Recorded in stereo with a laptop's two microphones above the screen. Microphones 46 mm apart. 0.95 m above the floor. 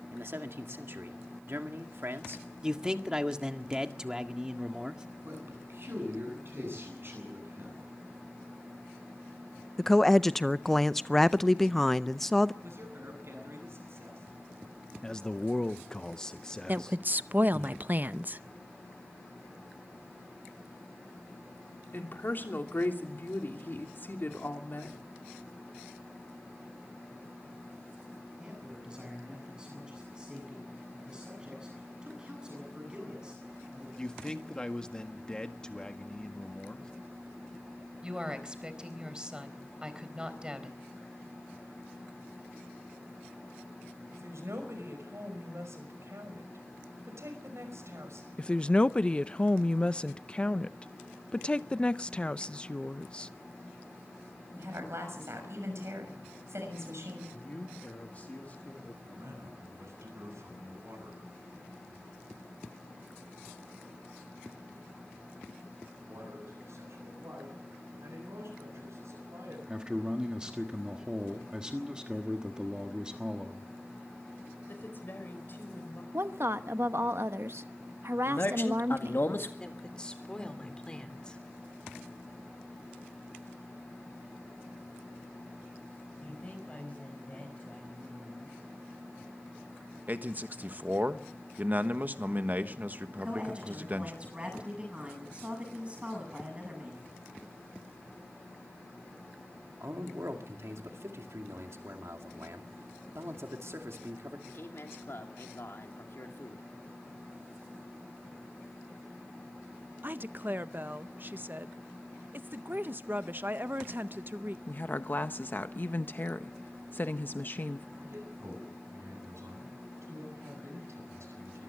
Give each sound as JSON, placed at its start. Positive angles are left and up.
{"t": 0.1, "sound": "a man speaking", "side_deg": -55, "distance_m": 2.0}
{"t": 2.6, "sound": "a man speaking", "side_deg": -15, "distance_m": 1.7}
{"t": 5.2, "sound": "a man speaking", "side_deg": -55, "distance_m": 9.0}
{"t": 9.8, "sound": "a woman speaking", "side_deg": 5, "distance_m": 0.5}
{"t": 12.6, "sound": "a man speaking", "side_deg": -60, "distance_m": 7.0}
{"t": 15.0, "sound": "a man speaking", "side_deg": 15, "distance_m": 0.6}
{"t": 16.7, "sound": "a woman speaking", "side_deg": -40, "distance_m": 0.6}
{"t": 21.9, "sound": "a woman speaking", "side_deg": 45, "distance_m": 3.0}
{"t": 28.4, "sound": "a man speaking", "side_deg": -20, "distance_m": 7.5}
{"t": 34.0, "sound": "a man speaking", "side_deg": 20, "distance_m": 1.7}
{"t": 38.0, "sound": "a woman speaking", "side_deg": -20, "distance_m": 4.0}
{"t": 44.1, "sound": "a woman speaking", "side_deg": -80, "distance_m": 6.0}
{"t": 48.4, "sound": "a woman speaking", "side_deg": 25, "distance_m": 0.5}
{"t": 54.5, "sound": "a woman speaking", "side_deg": -75, "distance_m": 6.5}
{"t": 57.3, "sound": "a man speaking", "side_deg": 35, "distance_m": 1.7}
{"t": 59.0, "sound": "a man speaking", "side_deg": -85, "distance_m": 8.5}
{"t": 66.0, "sound": "a man speaking", "side_deg": -75, "distance_m": 9.0}
{"t": 69.7, "sound": "a man speaking", "side_deg": -20, "distance_m": 1.2}
{"t": 74.7, "sound": "a woman speaking", "side_deg": 50, "distance_m": 5.0}
{"t": 76.1, "sound": "a woman speaking", "side_deg": -60, "distance_m": 1.0}
{"t": 78.3, "sound": "a man speaking", "side_deg": 55, "distance_m": 1.8}
{"t": 79.6, "sound": "a woman speaking", "side_deg": 20, "distance_m": 3.5}
{"t": 86.2, "sound": "a man speaking", "side_deg": 30, "distance_m": 6.0}
{"t": 90.1, "sound": "a man speaking", "side_deg": -40, "distance_m": 1.3}
{"t": 93.1, "sound": "a woman speaking", "side_deg": -25, "distance_m": 8.0}
{"t": 99.8, "sound": "a man speaking", "side_deg": -70, "distance_m": 2.5}
{"t": 104.5, "sound": "a man speaking", "side_deg": 65, "distance_m": 2.5}
{"t": 110.0, "sound": "a woman speaking", "side_deg": -45, "distance_m": 0.6}
{"t": 114.7, "sound": "a woman speaking", "side_deg": 45, "distance_m": 0.6}
{"t": 118.0, "sound": "a man speaking", "side_deg": -85, "distance_m": 9.5}